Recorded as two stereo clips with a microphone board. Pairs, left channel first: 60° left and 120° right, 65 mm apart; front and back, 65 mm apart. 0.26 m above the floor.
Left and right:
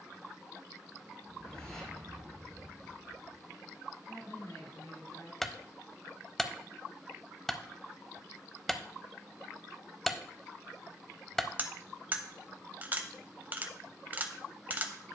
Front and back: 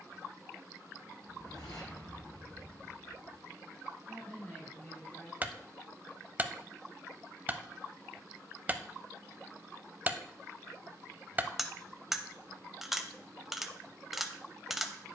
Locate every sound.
1.2 s a whoosh: 10° right, 3.5 m
4.1 s a woman speaking: 60° left, 5 m
5.4 s a clunk: 140° left, 0.6 m
11.6 s cutlery clinking: 100° right, 0.7 m